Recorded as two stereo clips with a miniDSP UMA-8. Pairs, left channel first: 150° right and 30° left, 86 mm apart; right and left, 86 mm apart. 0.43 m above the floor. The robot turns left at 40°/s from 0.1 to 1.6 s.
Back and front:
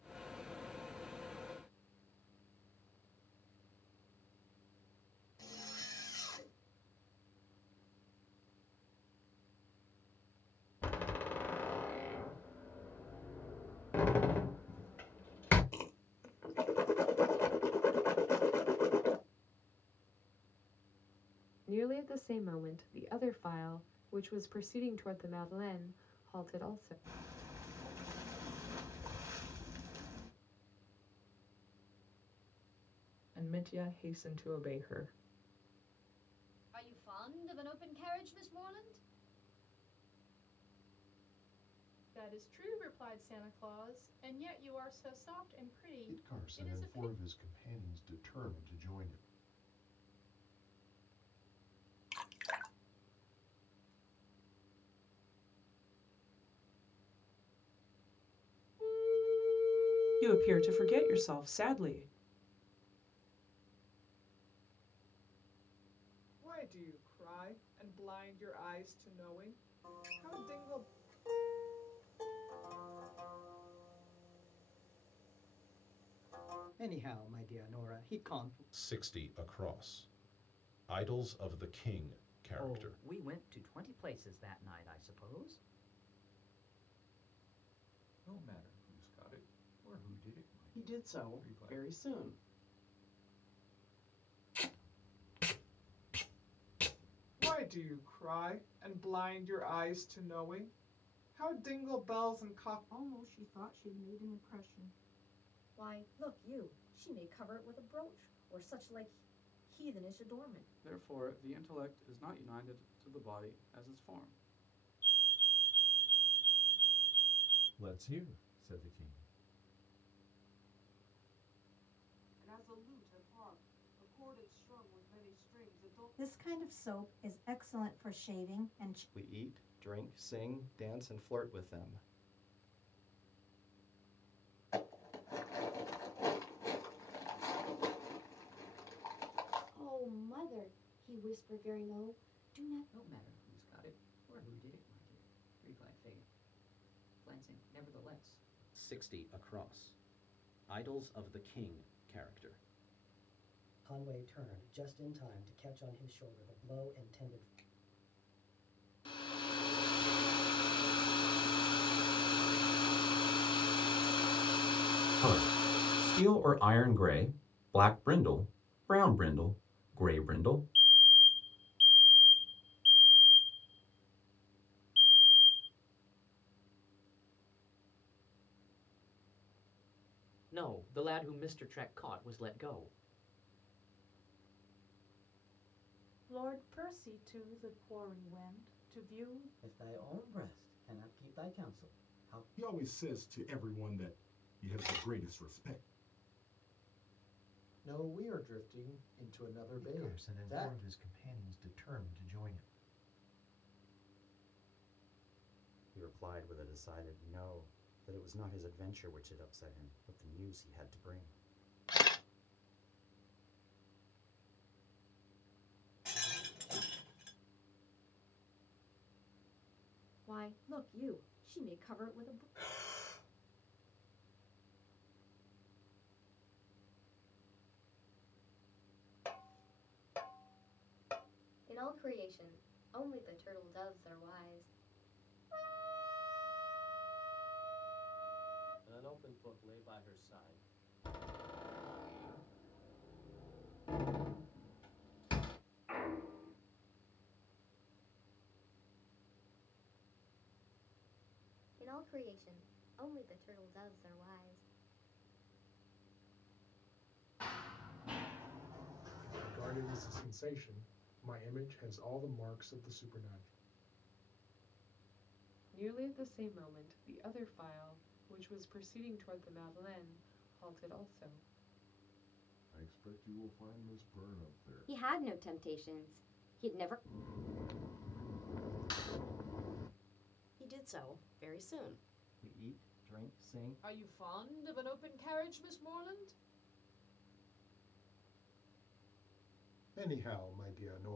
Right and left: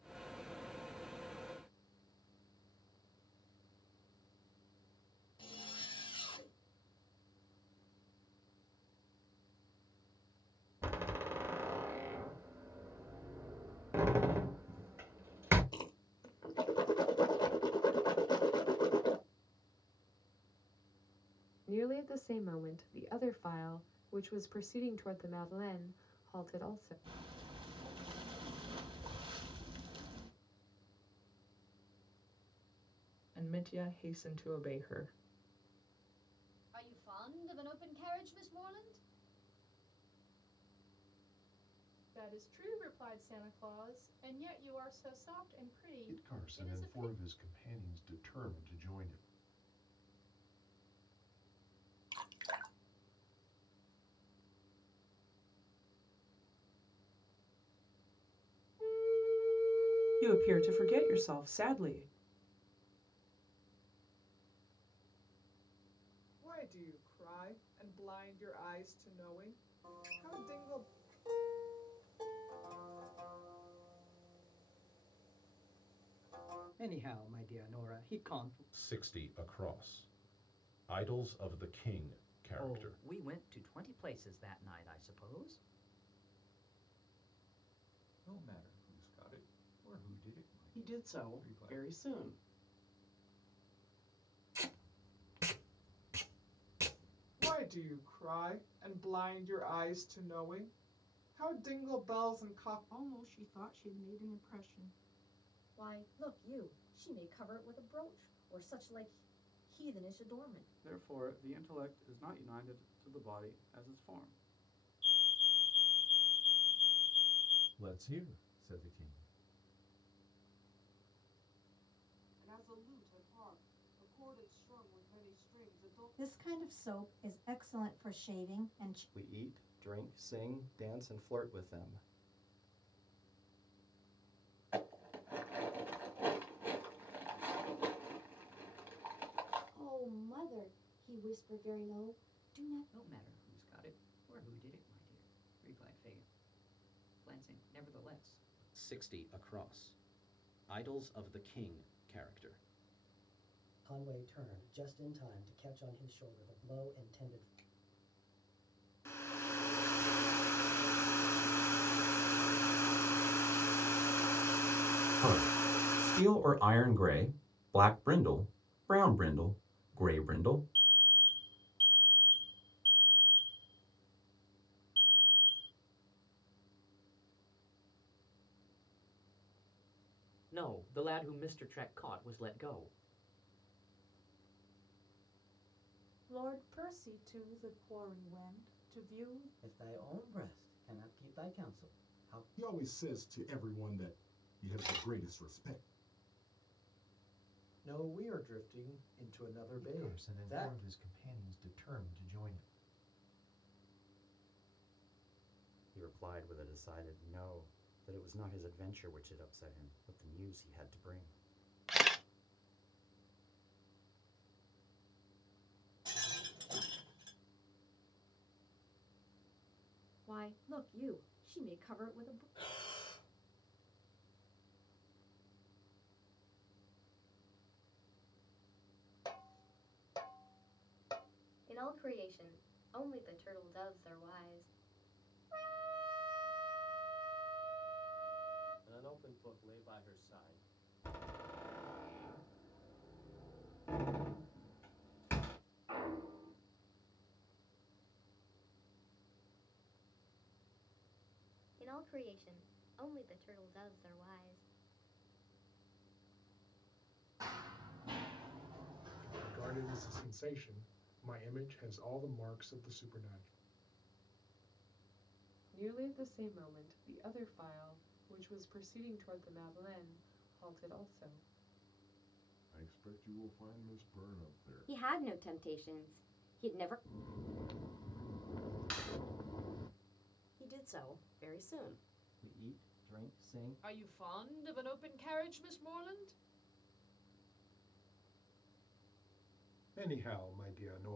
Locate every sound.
5.4 s a zipper: 105° right, 0.5 m
10.8 s a door slam: 145° left, 0.8 m
15.7 s a whoosh: 100° right, 1.0 m
21.7 s a woman speaking: 110° right, 1.0 m
27.0 s breathing: 85° left, 0.9 m
33.4 s a woman speaking: 20° right, 0.8 m
36.7 s a woman speaking: 105° left, 2 m
42.1 s a woman speaking: 125° left, 2.5 m
46.1 s a man speaking: 160° right, 2.5 m
52.1 s dripping: 110° left, 0.5 m
58.8 s a flute: 150° right, 1.3 m
60.2 s a woman speaking: 130° left, 1.1 m
66.4 s a woman speaking: 90° right, 1.0 m
69.8 s a guitar: 85° left, 2 m
76.8 s a man speaking: 80° left, 0.7 m
78.7 s a man speaking: 55° right, 0.9 m
82.6 s a man speaking: 20° right, 0.7 m
88.2 s a man speaking: 110° right, 1.6 m
90.8 s a woman speaking: 170° right, 1.7 m
94.5 s tape being pulled: 140° left, 0.7 m
97.4 s a woman speaking: 95° left, 2 m
102.9 s a woman speaking: straight ahead, 1.0 m
105.8 s a woman speaking: 110° right, 1.6 m
110.8 s a man speaking: 125° left, 0.8 m
115.0 s a fire alarm: straight behind, 2.5 m
117.8 s a man speaking: 60° left, 2 m
122.4 s a woman speaking: 115° left, 2.5 m
126.2 s a woman speaking: 95° left, 2.5 m
129.2 s a man speaking: 115° left, 1.0 m
134.7 s dishes clattering: 160° left, 1.7 m
139.7 s a woman speaking: 105° left, 2.5 m
142.9 s a man speaking: 165° right, 1.6 m
148.8 s a man speaking: 145° right, 0.7 m
153.8 s a man speaking: 110° left, 2.5 m
157.6 s a finger snap: 105° left, 2.5 m
159.1 s a hair dryer: 150° right, 0.8 m
165.2 s a man speaking: 145° left, 1.6 m
170.8 s a fire alarm: 110° left, 2.5 m
180.5 s a man speaking: 100° right, 1.0 m
186.3 s a woman speaking: 100° left, 1.9 m
189.6 s a man speaking: 55° left, 1.4 m
192.6 s a man speaking: 90° right, 1.5 m
194.8 s a camera shutter: 85° left, 2.0 m
197.8 s a man speaking: 135° right, 1.6 m
199.8 s a man speaking: 105° left, 2.5 m
205.9 s a man speaking: 50° left, 0.9 m
211.9 s a camera shutter: straight behind, 0.6 m
216.1 s a rattle: 110° left, 2.5 m
220.3 s a woman speaking: 150° left, 0.8 m
222.6 s breathing: 95° right, 0.8 m
229.2 s tapping: 90° right, 1.0 m
231.7 s a woman speaking: 155° right, 2.5 m
235.5 s a trumpet: 60° left, 1.4 m
238.9 s a man speaking: 120° right, 1.7 m
241.0 s a door slam: 150° right, 1.8 m
245.9 s a clunk: 110° left, 1.3 m
251.8 s a woman speaking: 30° left, 0.8 m
257.4 s running footsteps: 135° left, 1.0 m; by 260.2 s 55° left, 1.8 m
259.2 s a man speaking: 170° right, 2 m
265.7 s a woman speaking: 130° left, 1.6 m
272.7 s a man speaking: 145° right, 2.5 m
274.9 s a woman speaking: 110° right, 0.8 m
277.1 s snoring: 110° right, 0.6 m
278.9 s a clap: 165° right, 2 m
280.6 s a woman speaking: 65° right, 0.8 m
282.4 s a man speaking: 90° left, 2.5 m
283.8 s a woman speaking: 170° right, 1.2 m
290.0 s a man speaking: 150° right, 1.1 m